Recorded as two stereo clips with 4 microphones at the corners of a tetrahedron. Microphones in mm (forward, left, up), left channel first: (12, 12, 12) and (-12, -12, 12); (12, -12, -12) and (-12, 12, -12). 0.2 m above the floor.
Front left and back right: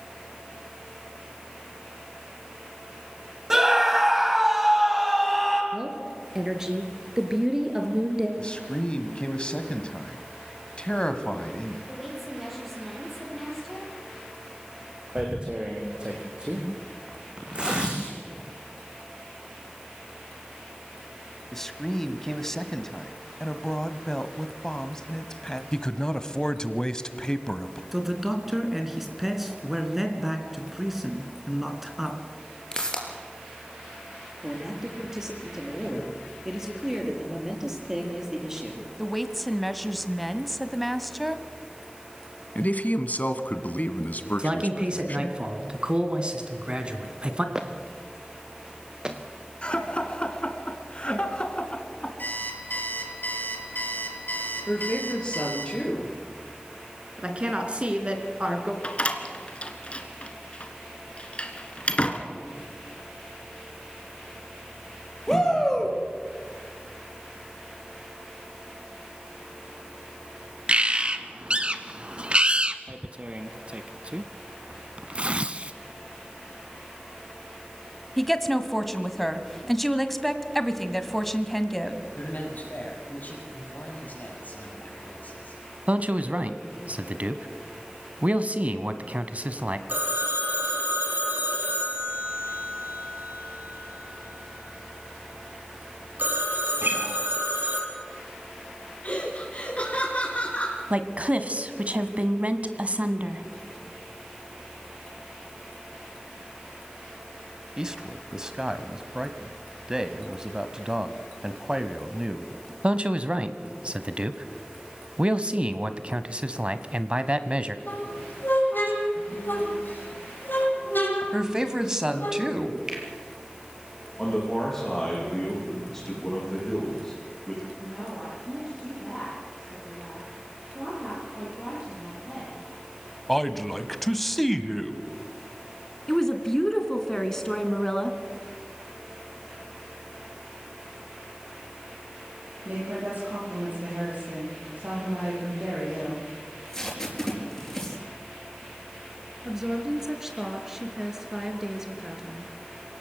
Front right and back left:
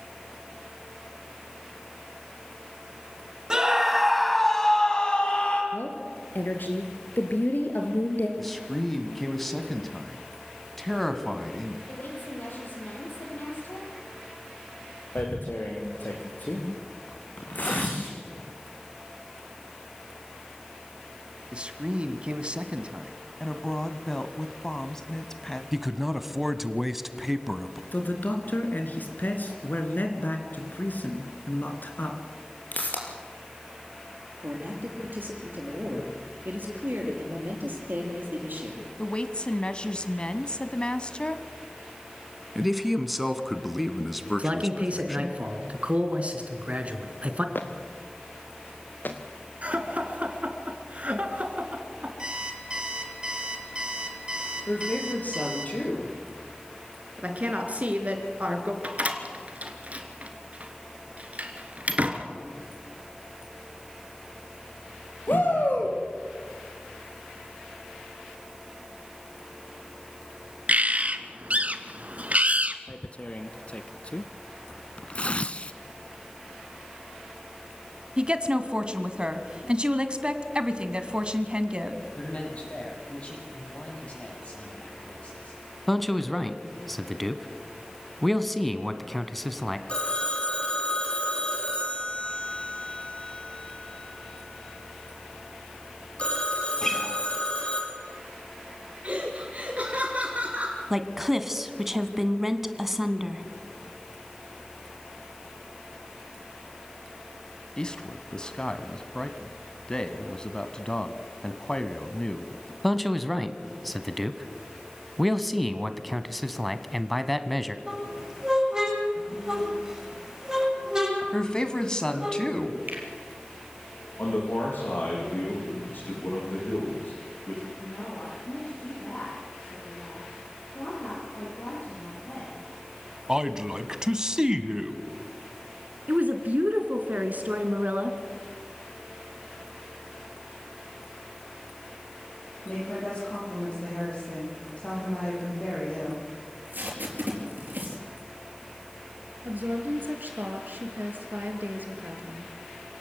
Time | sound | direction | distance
3.5 | a scream | 160° left | 1.6 m
5.7 | a woman speaking | 65° right | 3 m
8.4 | a man speaking | 30° left | 1.7 m
11.9 | a woman speaking | 45° right | 8 m
15.2 | tearing paper | 75° right | 5 m
21.5 | a man speaking | 115° left | 1.4 m
23.4 | a woman speaking | 5° right | 1.1 m
25.7 | a man speaking | 60° left | 1.0 m
27.9 | a man speaking | 55° right | 3 m
32.7 | a pop | 30° right | 4 m
34.4 | a man speaking | 145° left | 6 m
39.0 | a woman speaking | 50° right | 1.0 m
42.5 | a man speaking | 45° left | 1.5 m
44.4 | a man speaking | 170° left | 2.5 m
47.5 | footsteps | 65° right | 1.6 m
49.6 | laughter | 95° left | 2.5 m
52.2 | an alarm clock | 70° left | 3 m
54.7 | a woman speaking | 20° right | 5 m
57.2 | a woman speaking | 170° left | 3 m
58.8 | a door slam | 95° left | 1.9 m
65.3 | a shout | 35° right | 5.5 m
70.7 | a bird | 170° left | 1.0 m
72.9 | tearing paper | 90° right | 0.8 m
78.2 | a woman speaking | 125° left | 1.6 m
82.2 | a man speaking | 5° left | 7.5 m
85.9 | a man speaking | 135° right | 1.3 m
89.9 | a phone ringing | 105° right | 4 m
96.8 | a guitar | 125° right | 3.5 m
99.0 | laughter | 90° left | 2.5 m
100.9 | a woman speaking | 150° right | 1.5 m
107.8 | a man speaking | 85° right | 1.1 m
112.8 | a man speaking | 135° right | 1.1 m
117.9 | a squeak | 60° left | 6.5 m
121.3 | a woman speaking | 85° right | 1.8 m
122.9 | a finger snap | 155° left | 4 m
124.2 | a man speaking | 35° right | 9.5 m
127.8 | a woman speaking | 75° right | 8 m
133.3 | a man speaking | 120° left | 1.2 m
136.1 | a woman speaking | 120° left | 2.5 m
142.7 | a woman speaking | 105° right | 9.5 m
146.5 | tape being pulled | 120° left | 4.5 m
149.4 | a woman speaking | 145° left | 3 m